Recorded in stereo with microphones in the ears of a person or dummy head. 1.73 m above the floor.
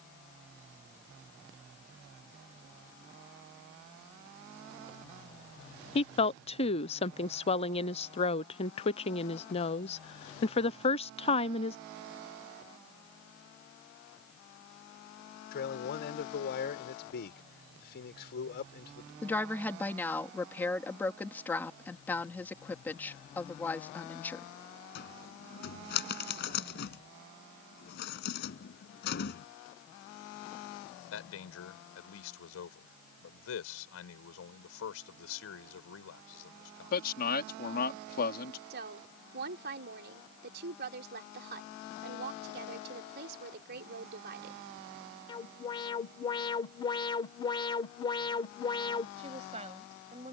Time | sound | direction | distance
6.0 | a woman speaking | 30° left (ahead or behind) | ?
15.5 | a man speaking | 60° left (ahead or behind) | ?
19.2 | a woman speaking | 15° left (ahead or behind) | ?
24.9 | a cupboard door | 50° left (ahead or behind) | ?
31.1 | a man speaking | 85° left | ?
36.9 | a man speaking | 55° left (ahead or behind) | ?
38.7 | a woman speaking | 55° right (ahead or behind) | ?
45.3 | an alarm | 20° left (ahead or behind) | ?
49.2 | a woman speaking | 35° right (ahead or behind) | ?